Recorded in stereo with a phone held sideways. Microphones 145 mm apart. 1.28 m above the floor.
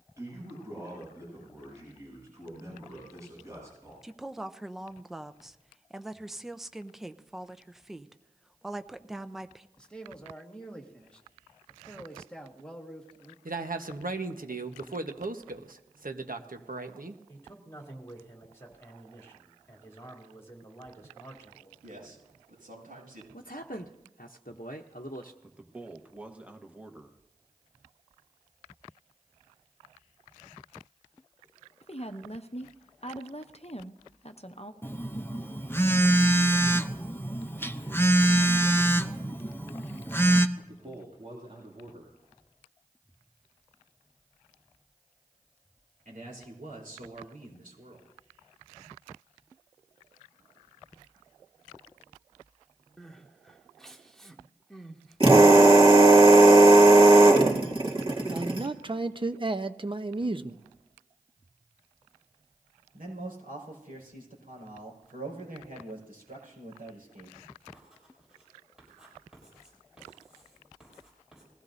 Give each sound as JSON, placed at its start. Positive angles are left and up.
{"t": 0.2, "sound": "a man speaking", "side_deg": -20, "distance_m": 9.5}
{"t": 4.0, "sound": "a woman speaking", "side_deg": 0, "distance_m": 0.6}
{"t": 9.8, "sound": "a man speaking", "side_deg": 5, "distance_m": 1.6}
{"t": 13.4, "sound": "a man speaking", "side_deg": -75, "distance_m": 1.2}
{"t": 17.3, "sound": "a man speaking", "side_deg": 20, "distance_m": 3.0}
{"t": 21.8, "sound": "a man speaking", "side_deg": -85, "distance_m": 8.0}
{"t": 23.3, "sound": "a man speaking", "side_deg": 70, "distance_m": 0.8}
{"t": 25.4, "sound": "a man speaking", "side_deg": -10, "distance_m": 1.2}
{"t": 31.8, "sound": "a woman speaking", "side_deg": 45, "distance_m": 0.7}
{"t": 34.8, "sound": "a phone buzzing", "side_deg": 15, "distance_m": 0.6}
{"t": 40.6, "sound": "a man speaking", "side_deg": -50, "distance_m": 2.5}
{"t": 46.0, "sound": "a man speaking", "side_deg": -70, "distance_m": 4.0}
{"t": 53.0, "sound": "crying", "side_deg": 5, "distance_m": 1.0}
{"t": 55.2, "sound": "a drill", "side_deg": -40, "distance_m": 2.5}
{"t": 58.3, "sound": "a man speaking", "side_deg": -35, "distance_m": 0.7}
{"t": 62.9, "sound": "a man speaking", "side_deg": -90, "distance_m": 5.0}
{"t": 67.7, "sound": "writing", "side_deg": -5, "distance_m": 6.5}